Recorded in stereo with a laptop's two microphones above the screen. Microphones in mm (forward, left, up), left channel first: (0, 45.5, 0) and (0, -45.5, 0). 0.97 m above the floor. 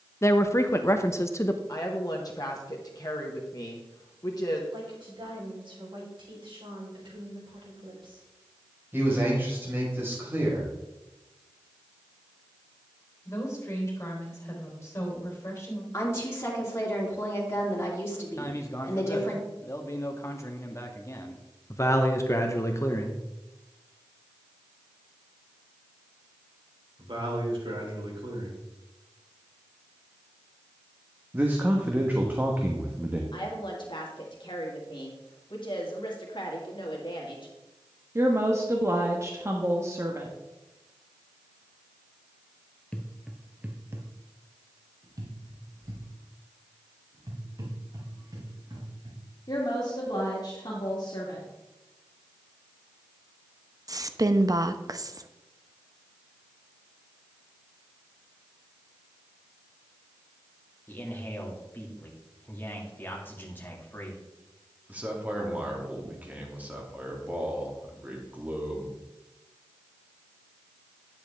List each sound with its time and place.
0.2 s a woman speaking: 30° left (ahead or behind), 0.7 m
1.7 s a woman speaking: 45° left (ahead or behind), 0.9 m
4.7 s a woman speaking: 65° right (ahead or behind), 4 m
8.9 s a man speaking: 25° right (ahead or behind), 4.5 m
13.2 s a woman speaking: 30° left (ahead or behind), 3.5 m
15.9 s a woman speaking: 30° left (ahead or behind), 3 m
18.4 s a man speaking: 35° left (ahead or behind), 1.4 m
21.7 s a man speaking: 35° left (ahead or behind), 0.9 m
27.0 s a man speaking: 65° right (ahead or behind), 3.5 m
31.3 s a man speaking: 20° right (ahead or behind), 1.1 m
33.3 s a woman speaking: 60° left (ahead or behind), 1.8 m
38.1 s a woman speaking: 30° right (ahead or behind), 1.2 m
42.9 s footsteps: 10° left (ahead or behind), 0.9 m; by 49.2 s 50° right (ahead or behind), 5.5 m
49.5 s a woman speaking: 50° left (ahead or behind), 2 m
53.9 s a woman speaking: 40° right (ahead or behind), 0.7 m
60.9 s a man speaking: 25° left (ahead or behind), 2 m
64.9 s a man speaking: 15° right (ahead or behind), 2.5 m